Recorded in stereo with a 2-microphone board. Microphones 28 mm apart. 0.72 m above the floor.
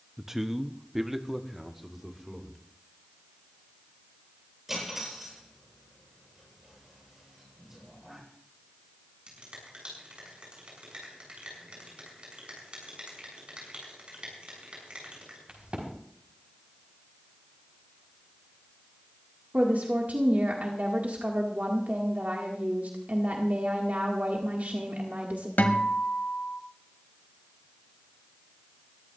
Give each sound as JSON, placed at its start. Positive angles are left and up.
{"t": 0.2, "sound": "a man speaking", "side_deg": -10, "distance_m": 0.7}
{"t": 4.7, "sound": "cutlery clinking", "side_deg": -15, "distance_m": 9.0}
{"t": 9.3, "sound": "a finger snap", "side_deg": -40, "distance_m": 7.0}
{"t": 15.5, "sound": "a crack", "side_deg": -40, "distance_m": 4.5}
{"t": 19.5, "sound": "a woman speaking", "side_deg": -65, "distance_m": 1.9}
{"t": 25.6, "sound": "a guitar", "side_deg": 75, "distance_m": 1.6}